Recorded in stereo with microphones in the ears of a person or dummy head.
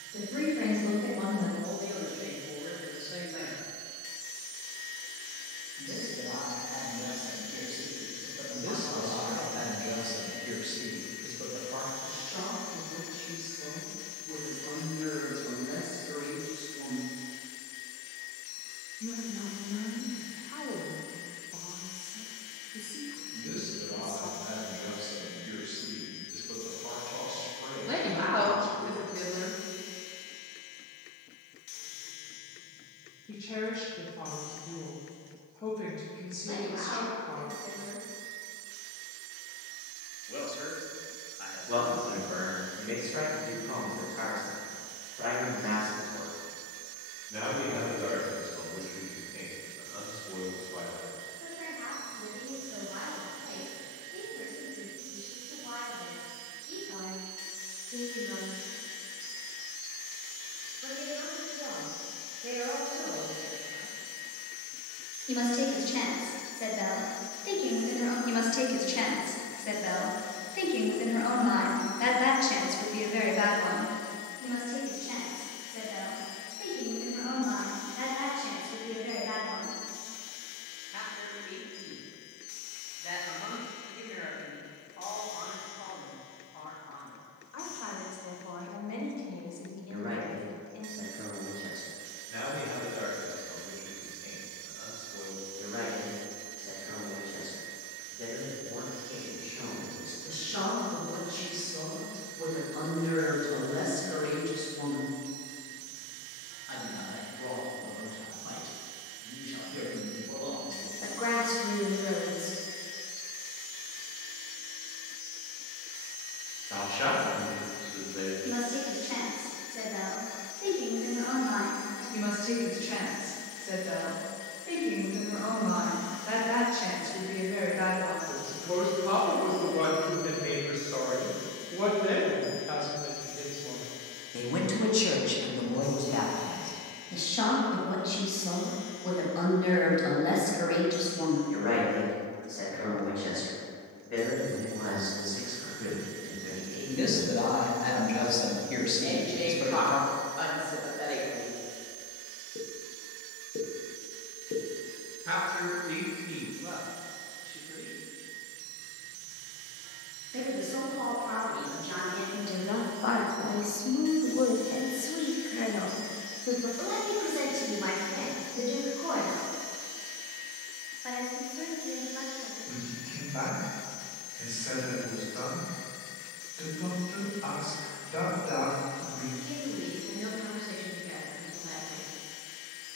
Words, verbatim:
The three friends looked at one another. All the others came forward in the same manner. This that I have just in your seed is but the this that I have just in your seed is but the part of the shop in which you spoke, where the vineyards are less grapes from. You have not learned how to see. This that I have just in your seed is but the part of spring. Let him out with a fiddler. He cherished the thought of the duel, hoping to conceal the sharp part. Well, sir, I have... Welcome, Mister Byrne. You may strike a few poems that tiresome. Fragment master's work. Now we have the darkness on which we can paint an unspoiled twilight. But perhaps living is so wild a place, he pursues his species to wildness. Keep on. Thinking on. But they are not strong. They are all so. You must take his chance, said Belle, thinking within her own. You must take his chance, said Belle, thinking within her own mind that that chance would be a very bad one. You must take his chance, said Belle, thinking within her own mind that that chance would be a very bad one. Chapter eighteen. That among the Americans, all honest callings are honored. Our pilots, therefore, have many teams in the You're right, said Colonel Winchester. Now we have the darkness on which we can paint an unspoiled. You're right, said Colonel Winchester. There is one occasion shown. The shock of what she saw was an unnerved or less courageous woman. I do not like brawl or to fight. You shall hear from me for long. The grass grew in roads. Thou shalt not, said they. You must take his chance, said Belle, thinking within her own mind. You must take his chance, said Belle, thinking within her own mind that that chance would be a very bad one. But suppose Papa was the one who had made her sorry. What then? asked Mister Dinsmore. They went to a church and the boy was baptized. The shock of what she saw with an unnerved, unless courageous woman. You're right, Lady, said Colonel Winchester. Better than it was in six hundred thirty-eight. This that I, Adam Judson, here sees is but a unsympathetically. Chapter eighteen. Well, she pretty. They were the so-called properties of John Henry loved by a smooth wood and sweet colonel. But let me present to you my friend, the Duke of Cornwall. But as concerns the intellectual... When he came back and said that it was done, the doctor asked Dab Dab to read. Give Louise and no conversation together in the lab.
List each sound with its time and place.
0.1 s a woman speaking: 40° left (ahead or behind), 1.5 m
1.6 s a man speaking: 20° left (ahead or behind), 1.4 m
5.8 s a man speaking: 55° right (ahead or behind), 1.5 m
8.5 s a man speaking: 40° right (ahead or behind), 0.7 m
12.0 s a woman speaking: 25° left (ahead or behind), 1.7 m
19.0 s a woman speaking: 25° left (ahead or behind), 0.5 m
23.3 s a man speaking: 60° right (ahead or behind), 1.3 m
27.9 s a woman speaking: 10° right (ahead or behind), 0.6 m
33.3 s a woman speaking: 15° left (ahead or behind), 0.5 m
36.5 s a woman speaking: 25° right (ahead or behind), 1.9 m
40.3 s a man speaking: 60° left (ahead or behind), 0.9 m
41.7 s a man speaking: 60° right (ahead or behind), 1.3 m
47.3 s a man speaking: 25° right (ahead or behind), 1.8 m
51.4 s a woman speaking: 55° right (ahead or behind), 1.0 m
56.9 s a woman speaking: 45° right (ahead or behind), 1.3 m
60.8 s a woman speaking: 55° right (ahead or behind), 0.8 m
65.3 s a woman speaking: 30° left (ahead or behind), 1.0 m
68.2 s a woman speaking: 55° left (ahead or behind), 0.9 m
74.4 s a woman speaking: 45° left (ahead or behind), 1.6 m
80.9 s a man speaking: 30° left (ahead or behind), 1.0 m
87.5 s a woman speaking: 75° left (ahead or behind), 0.8 m
89.9 s a man speaking: 25° right (ahead or behind), 0.6 m
92.3 s a man speaking: 65° right (ahead or behind), 1.5 m
95.6 s a man speaking: 30° right (ahead or behind), 1.8 m
100.2 s a woman speaking: 75° right (ahead or behind), 2.0 m
106.7 s a man speaking: 80° right, 1.3 m
111.0 s a woman speaking: 10° left (ahead or behind), 1.3 m
116.7 s a man speaking: 10° left (ahead or behind), 1.1 m
118.4 s a woman speaking: 30° left (ahead or behind), 1.5 m
122.1 s a woman speaking: 5° left (ahead or behind), 1.7 m
128.3 s a woman speaking: centre (ahead or behind), 1.0 m
134.3 s a man speaking: 55° left (ahead or behind), 0.7 m
137.1 s a woman speaking: 25° left (ahead or behind), 1.1 m
141.5 s a man speaking: 35° left (ahead or behind), 2.0 m
144.5 s a man speaking: 65° right (ahead or behind), 1.0 m
146.9 s a man speaking: 55° left (ahead or behind), 0.9 m
149.0 s a woman speaking: 5° right (ahead or behind), 1.2 m
152.6 s a pop: 45° left (ahead or behind), 0.5 m
155.2 s a man speaking: 70° right (ahead or behind), 1.2 m
156.6 s a man speaking: 25° right (ahead or behind), 0.7 m
160.3 s a woman speaking: 80° right, 0.9 m
162.3 s a woman speaking: 40° left (ahead or behind), 0.6 m
166.8 s a woman speaking: 25° right (ahead or behind), 1.3 m
171.0 s a woman speaking: 5° left (ahead or behind), 0.9 m
172.7 s a man speaking: 20° left (ahead or behind), 1.9 m
179.4 s a woman speaking: 50° right (ahead or behind), 0.6 m